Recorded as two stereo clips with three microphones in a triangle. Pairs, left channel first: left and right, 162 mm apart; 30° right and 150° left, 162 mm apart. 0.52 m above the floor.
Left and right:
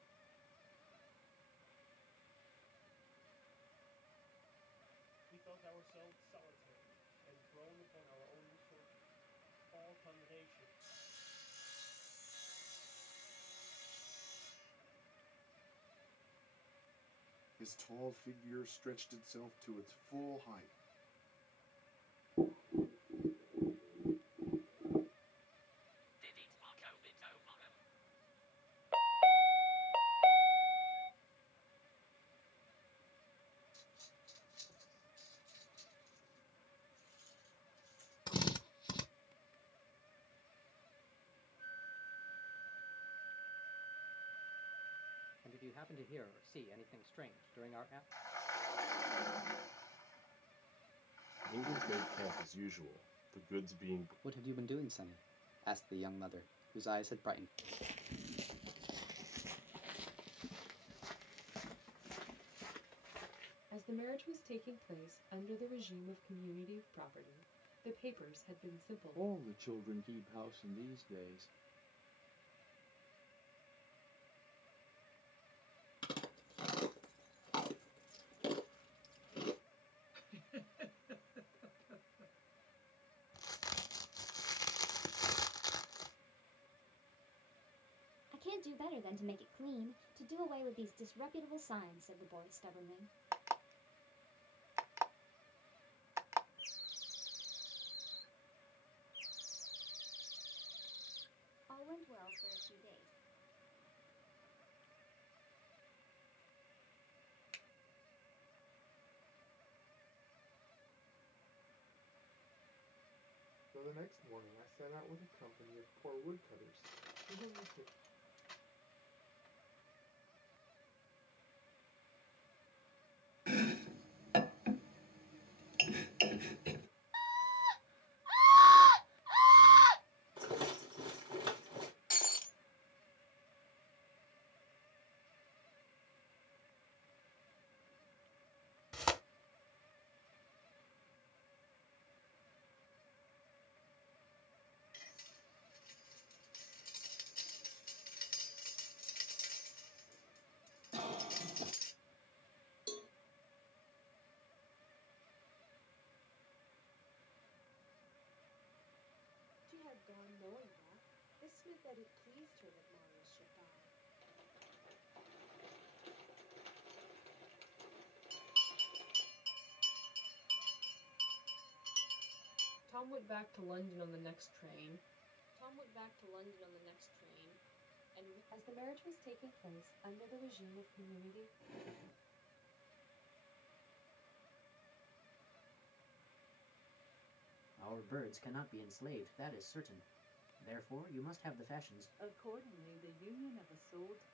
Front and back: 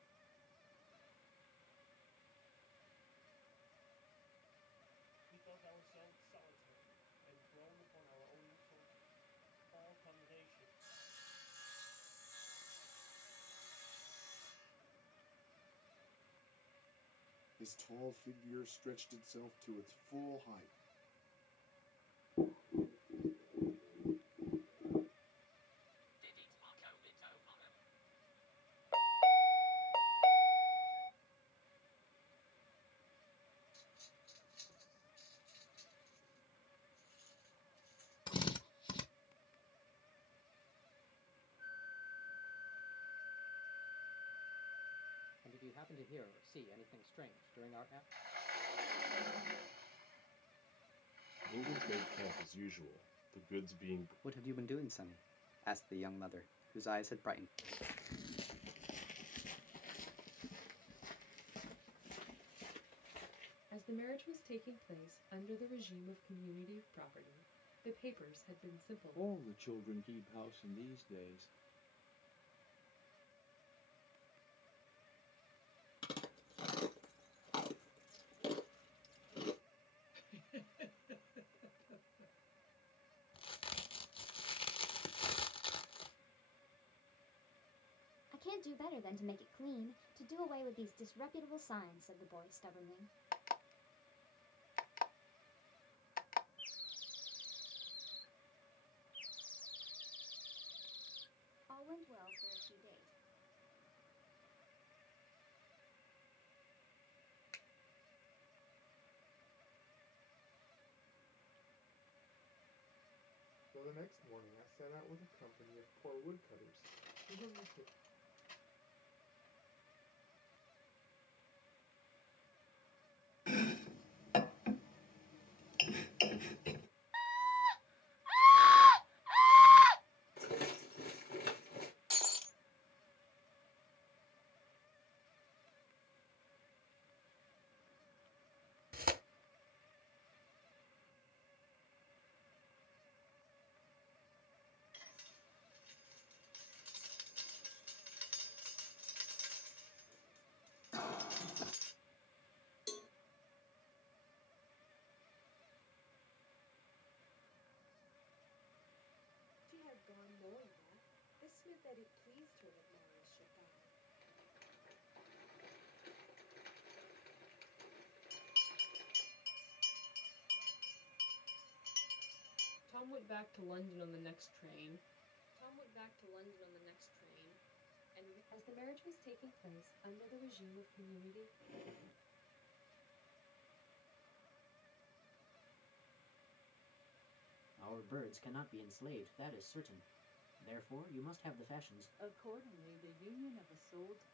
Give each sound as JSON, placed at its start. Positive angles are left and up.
{"t": 5.3, "sound": "a man speaking", "azimuth_deg": -5, "distance_m": 3.5}
{"t": 10.8, "sound": "sawing", "azimuth_deg": 45, "distance_m": 2.0}
{"t": 17.6, "sound": "a man speaking", "azimuth_deg": 10, "distance_m": 2.5}
{"t": 22.4, "sound": "tapping", "azimuth_deg": -55, "distance_m": 1.4}
{"t": 26.2, "sound": "whispering", "azimuth_deg": 10, "distance_m": 0.8}
{"t": 28.9, "sound": "a chime", "azimuth_deg": -25, "distance_m": 0.7}
{"t": 33.7, "sound": "a dropped coin", "azimuth_deg": -25, "distance_m": 3.0}
{"t": 38.3, "sound": "a drill", "azimuth_deg": 30, "distance_m": 0.8}
{"t": 41.6, "sound": "a flute", "azimuth_deg": -50, "distance_m": 0.8}
{"t": 45.4, "sound": "a man speaking", "azimuth_deg": 10, "distance_m": 0.8}
{"t": 48.1, "sound": "a sliding door", "azimuth_deg": 160, "distance_m": 0.8}
{"t": 51.5, "sound": "a man speaking", "azimuth_deg": -20, "distance_m": 1.4}
{"t": 54.2, "sound": "a man speaking", "azimuth_deg": -90, "distance_m": 0.7}
{"t": 57.6, "sound": "footsteps", "azimuth_deg": -120, "distance_m": 0.7}
{"t": 63.7, "sound": "a woman speaking", "azimuth_deg": -55, "distance_m": 2.5}
{"t": 69.2, "sound": "a man speaking", "azimuth_deg": -35, "distance_m": 0.8}
{"t": 76.0, "sound": "chewing", "azimuth_deg": 30, "distance_m": 1.8}
{"t": 80.1, "sound": "a giggle", "azimuth_deg": -10, "distance_m": 3.5}
{"t": 83.3, "sound": "a crack", "azimuth_deg": 20, "distance_m": 0.5}
{"t": 88.3, "sound": "a woman speaking", "azimuth_deg": -70, "distance_m": 1.2}
{"t": 93.3, "sound": "an alarm clock", "azimuth_deg": -15, "distance_m": 0.6}
{"t": 96.6, "sound": "a bird", "azimuth_deg": 40, "distance_m": 0.9}
{"t": 101.7, "sound": "a woman speaking", "azimuth_deg": 130, "distance_m": 1.3}
{"t": 107.5, "sound": "a finger snap", "azimuth_deg": -90, "distance_m": 0.9}
{"t": 113.7, "sound": "a man speaking", "azimuth_deg": -55, "distance_m": 1.4}
{"t": 116.8, "sound": "crushing", "azimuth_deg": 0, "distance_m": 2.0}
{"t": 123.5, "sound": "chopping", "azimuth_deg": -65, "distance_m": 0.9}
{"t": 127.1, "sound": "a scream", "azimuth_deg": -130, "distance_m": 1.0}
{"t": 130.4, "sound": "a rattle", "azimuth_deg": -30, "distance_m": 3.0}
{"t": 132.1, "sound": "breaking glass", "azimuth_deg": 105, "distance_m": 0.9}
{"t": 138.9, "sound": "tearing paper", "azimuth_deg": 175, "distance_m": 0.7}
{"t": 144.9, "sound": "cutlery clinking", "azimuth_deg": 70, "distance_m": 1.2}
{"t": 150.9, "sound": "a cough", "azimuth_deg": -95, "distance_m": 1.2}
{"t": 152.9, "sound": "a cowbell", "azimuth_deg": -120, "distance_m": 0.6}
{"t": 159.7, "sound": "a woman speaking", "azimuth_deg": -30, "distance_m": 2.0}
{"t": 164.2, "sound": "a rattle", "azimuth_deg": -40, "distance_m": 2.5}
{"t": 168.3, "sound": "a bell", "azimuth_deg": -30, "distance_m": 1.9}
{"t": 172.9, "sound": "a woman speaking", "azimuth_deg": -20, "distance_m": 3.0}
{"t": 175.6, "sound": "a woman speaking", "azimuth_deg": -35, "distance_m": 1.9}
{"t": 178.5, "sound": "a woman speaking", "azimuth_deg": -30, "distance_m": 3.0}
{"t": 181.6, "sound": "a drawer", "azimuth_deg": 0, "distance_m": 3.5}
{"t": 187.8, "sound": "a man speaking", "azimuth_deg": 20, "distance_m": 3.0}
{"t": 192.2, "sound": "a woman speaking", "azimuth_deg": -160, "distance_m": 1.0}